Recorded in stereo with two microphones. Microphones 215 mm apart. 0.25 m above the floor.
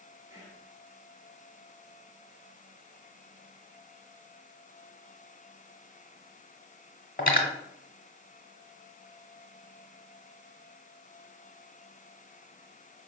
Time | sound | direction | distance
0.3 | whispering | 15° right (ahead or behind) | 2 m
7.2 | cutlery clinking | 40° left (ahead or behind) | 0.9 m